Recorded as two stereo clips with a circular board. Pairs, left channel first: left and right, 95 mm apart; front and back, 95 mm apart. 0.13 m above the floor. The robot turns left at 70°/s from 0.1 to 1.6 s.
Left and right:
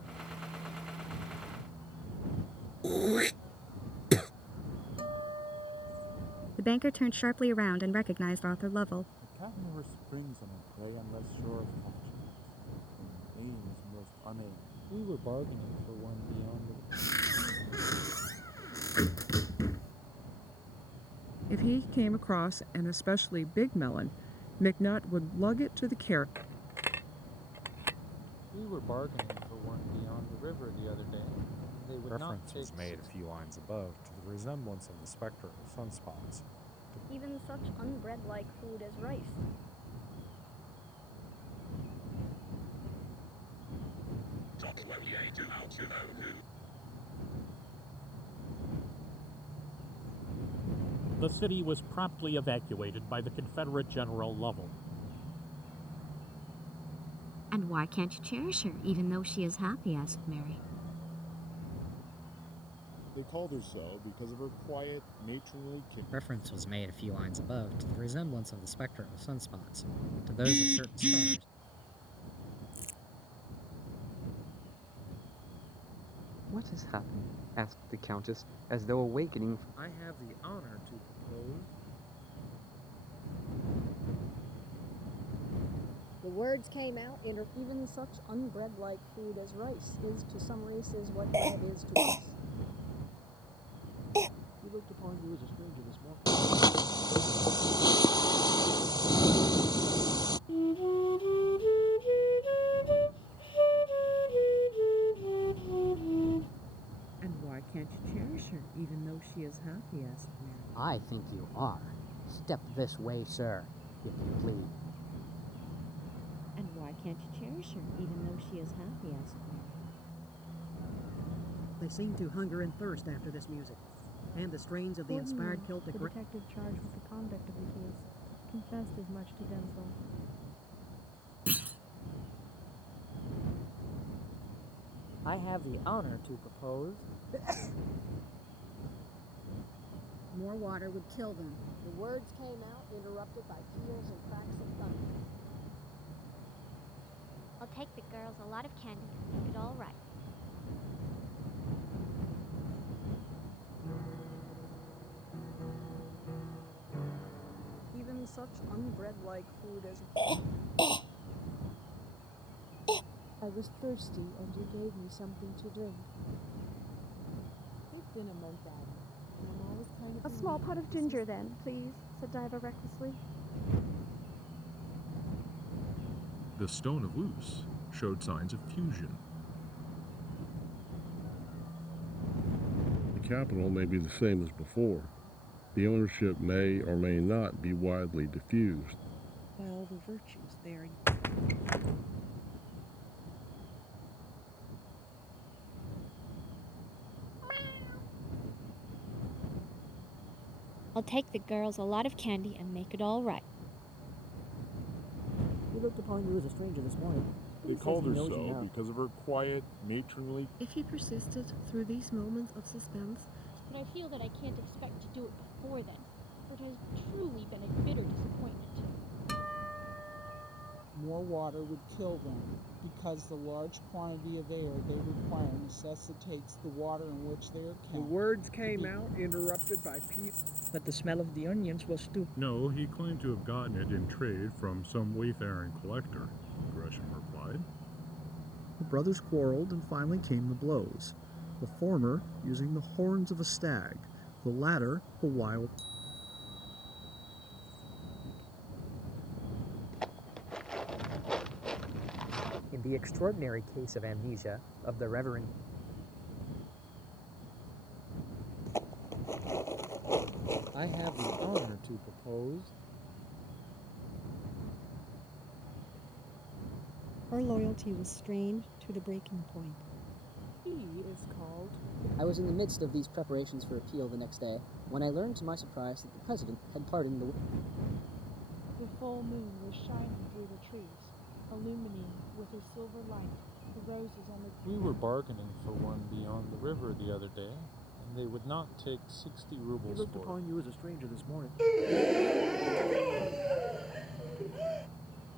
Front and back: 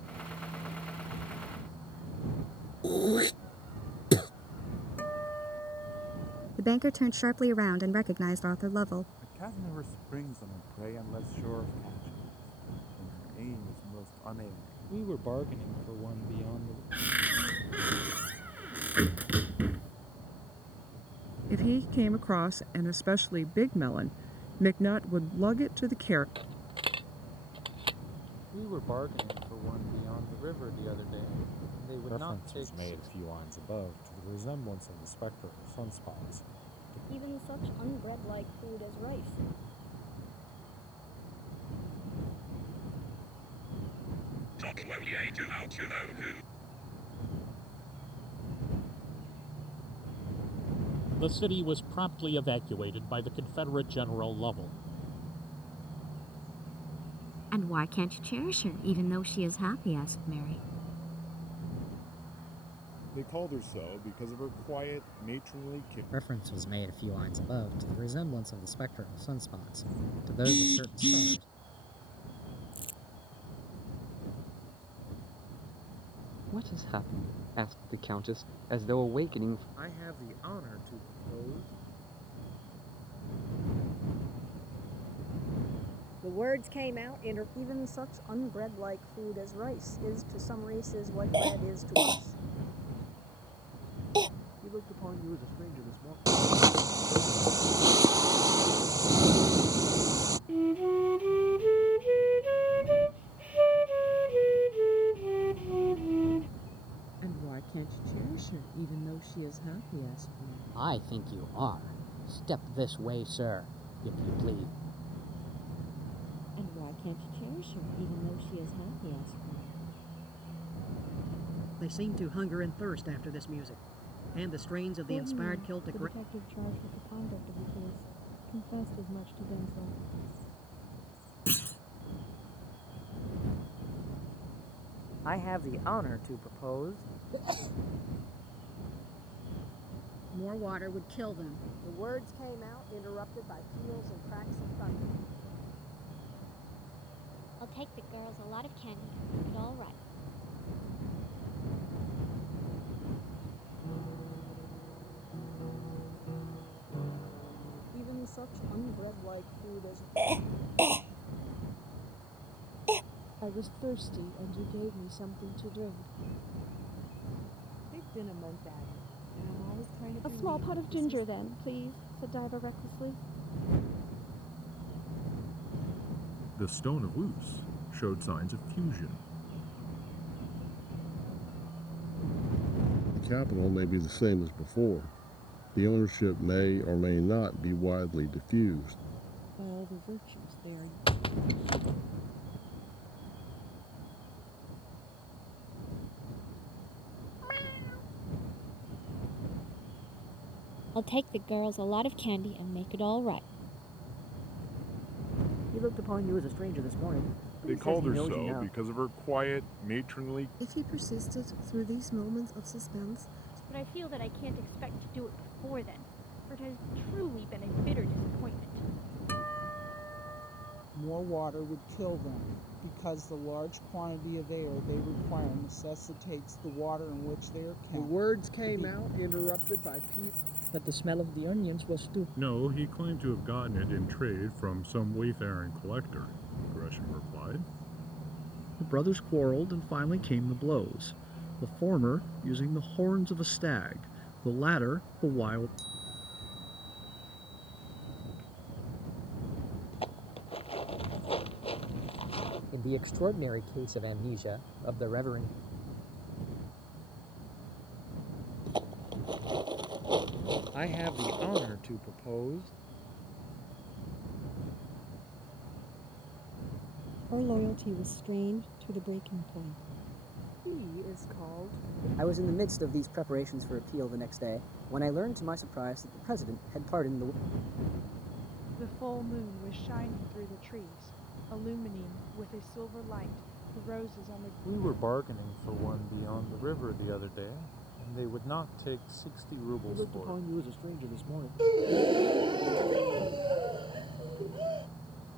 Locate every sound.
2.8 s throat clearing: 5° left
5.0 s a guitar: 70° right
6.6 s a woman speaking: 155° left
9.2 s a man speaking: 65° right
14.9 s a man speaking: 85° right
16.9 s a cupboard door: 115° left
21.5 s a woman speaking: 135° left
26.4 s a dropped coin: 155° right
28.5 s a man speaking: 135° left
32.1 s a man speaking: straight ahead
37.1 s a woman speaking: 10° left
44.6 s whispering: 95° left
51.2 s a man speaking: 25° left
57.5 s a woman speaking: 40° right
63.1 s a man speaking: 55° left
66.1 s a man speaking: straight ahead
70.5 s a phone buzzing: 15° right
72.7 s crumpling: 25° right
76.5 s a man speaking: 140° right
79.8 s a man speaking: 140° left
86.2 s a woman speaking: 115° left
87.5 s a woman speaking: 120° right
91.3 s a cough: 145° right
94.6 s a man speaking: 115° right
96.3 s breathing: 130° left
100.5 s a flute: 105° left
107.2 s a woman speaking: 30° right
110.8 s a man speaking: 145° left
116.6 s a woman speaking: 10° right
121.8 s a man speaking: 105° left
125.1 s a woman speaking: 5° right
131.5 s a clunk: 40° right
135.2 s a man speaking: 65° left
137.3 s a sneeze: 150° right
140.3 s a woman speaking: 100° right
141.8 s a woman speaking: 60° right
147.6 s a woman speaking: 10° left
153.8 s a piano: 30° left
157.9 s a woman speaking: 5° left
160.2 s a cough: 115° left
163.4 s a woman speaking: 140° right
167.9 s a woman speaking: 120° left
170.2 s a woman speaking: 30° left
176.6 s a man speaking: 5° left
183.2 s a man speaking: 25° right
189.6 s a woman speaking: 175° left
191.1 s a squeak: 25° left
197.4 s a cat meowing: 50° right
200.9 s a woman speaking: 5° left
205.7 s a man speaking: 100° right
207.7 s a man speaking: 85° left
210.6 s a woman speaking: 160° right
213.7 s a woman speaking: 70° right
219.3 s a guitar: straight ahead
220.9 s a woman speaking: 50° right
227.9 s a woman speaking: 25° left
229.3 s keys jangling: 75° left
230.7 s a woman speaking: 170° left
232.4 s a man speaking: 135° left
238.8 s a man speaking: 70° right
245.8 s a chime: 95° right
249.9 s dishes clattering: 5° left
252.7 s a man speaking: 155° right
258.7 s dishes clattering: 145° left
260.7 s a man speaking: 75° right
267.3 s a woman speaking: 175° right
270.6 s a woman speaking: 125° right
272.2 s a man speaking: 115° right
278.8 s a woman speaking: 80° right
284.6 s a man speaking: 55° right
289.9 s a man speaking: straight behind
291.6 s a gasp: 175° right